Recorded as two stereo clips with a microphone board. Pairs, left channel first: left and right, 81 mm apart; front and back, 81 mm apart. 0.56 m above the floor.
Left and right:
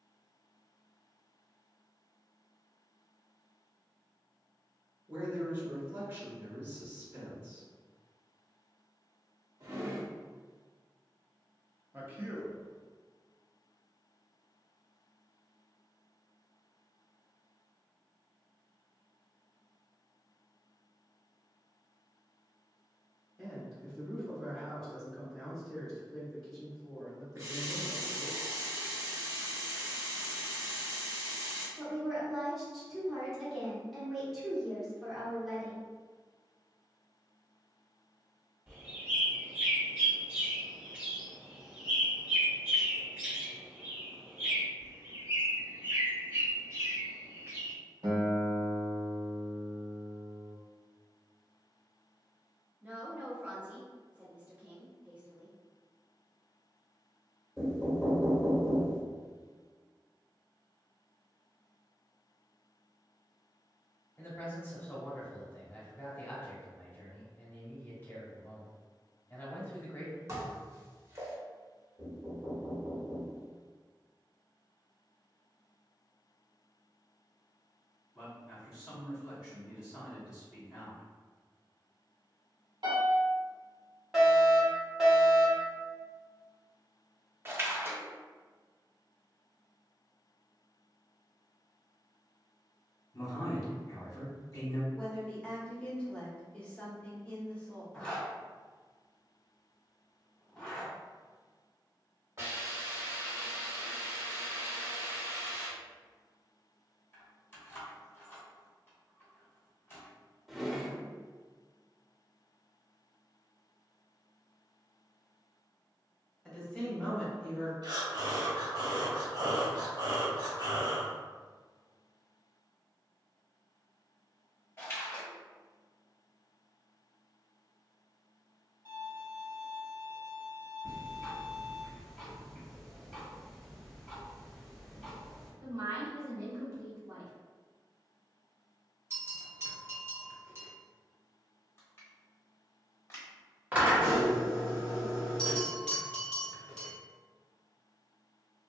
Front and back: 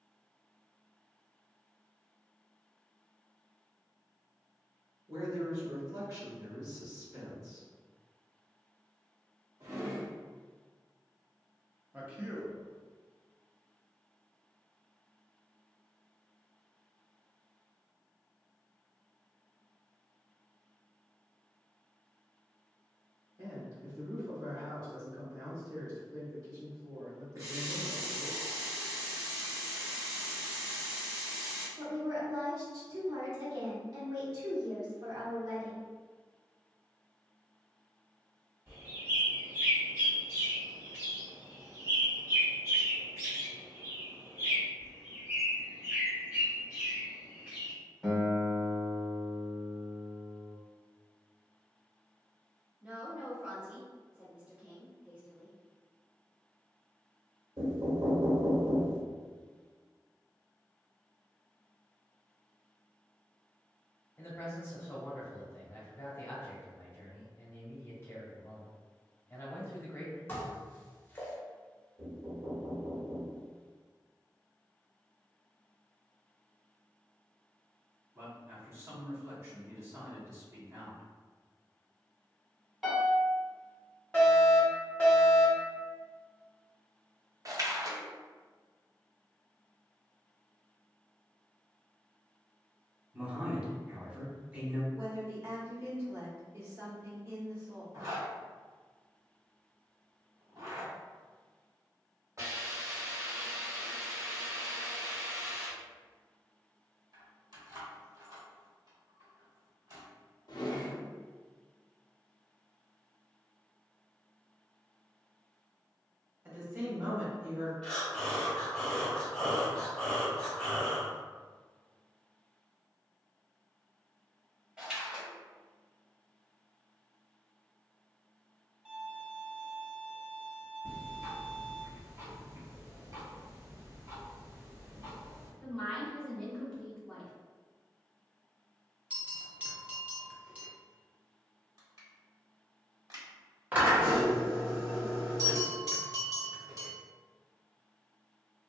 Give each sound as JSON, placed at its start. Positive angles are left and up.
{"t": 5.1, "sound": "a man speaking", "azimuth_deg": -145, "distance_m": 1.5}
{"t": 9.6, "sound": "a drawer", "azimuth_deg": -135, "distance_m": 1.1}
{"t": 11.9, "sound": "a man speaking", "azimuth_deg": -130, "distance_m": 0.7}
{"t": 23.4, "sound": "a man speaking", "azimuth_deg": 175, "distance_m": 1.7}
{"t": 27.4, "sound": "a running tap", "azimuth_deg": -140, "distance_m": 1.7}
{"t": 31.8, "sound": "a woman speaking", "azimuth_deg": -175, "distance_m": 1.2}
{"t": 38.7, "sound": "a bird", "azimuth_deg": -140, "distance_m": 1.3}
{"t": 44.8, "sound": "a bird", "azimuth_deg": -130, "distance_m": 1.8}
{"t": 48.0, "sound": "a guitar", "azimuth_deg": -95, "distance_m": 1.3}
{"t": 52.8, "sound": "a woman speaking", "azimuth_deg": -130, "distance_m": 0.9}
{"t": 57.6, "sound": "knocking", "azimuth_deg": 175, "distance_m": 1.3}
{"t": 64.2, "sound": "a man speaking", "azimuth_deg": 45, "distance_m": 1.0}
{"t": 70.3, "sound": "dishes clattering", "azimuth_deg": -55, "distance_m": 0.8}
{"t": 72.0, "sound": "knocking", "azimuth_deg": -150, "distance_m": 1.5}
{"t": 78.1, "sound": "a man speaking", "azimuth_deg": -165, "distance_m": 1.6}
{"t": 82.8, "sound": "a piano", "azimuth_deg": -90, "distance_m": 1.4}
{"t": 84.1, "sound": "a fire alarm", "azimuth_deg": -15, "distance_m": 1.6}
{"t": 87.5, "sound": "a splash", "azimuth_deg": -145, "distance_m": 0.5}
{"t": 93.1, "sound": "a man speaking", "azimuth_deg": 110, "distance_m": 0.9}
{"t": 94.9, "sound": "a woman speaking", "azimuth_deg": 155, "distance_m": 1.1}
{"t": 97.9, "sound": "a zipper", "azimuth_deg": 165, "distance_m": 1.1}
{"t": 102.4, "sound": "a hiss", "azimuth_deg": -140, "distance_m": 1.9}
{"t": 107.1, "sound": "keys jangling", "azimuth_deg": 150, "distance_m": 1.2}
{"t": 110.5, "sound": "a drawer", "azimuth_deg": 0, "distance_m": 0.6}
{"t": 116.5, "sound": "a woman speaking", "azimuth_deg": 155, "distance_m": 1.2}
{"t": 117.8, "sound": "breathing", "azimuth_deg": -85, "distance_m": 1.4}
{"t": 124.8, "sound": "a splash", "azimuth_deg": 115, "distance_m": 1.2}
{"t": 128.8, "sound": "a violin", "azimuth_deg": -100, "distance_m": 1.7}
{"t": 130.8, "sound": "ticking", "azimuth_deg": 175, "distance_m": 1.8}
{"t": 135.6, "sound": "a woman speaking", "azimuth_deg": -80, "distance_m": 1.2}
{"t": 139.1, "sound": "a bell", "azimuth_deg": -120, "distance_m": 0.8}
{"t": 141.8, "sound": "crushing", "azimuth_deg": 150, "distance_m": 1.1}
{"t": 143.7, "sound": "a drill", "azimuth_deg": -135, "distance_m": 1.1}
{"t": 145.4, "sound": "a bell", "azimuth_deg": 165, "distance_m": 1.0}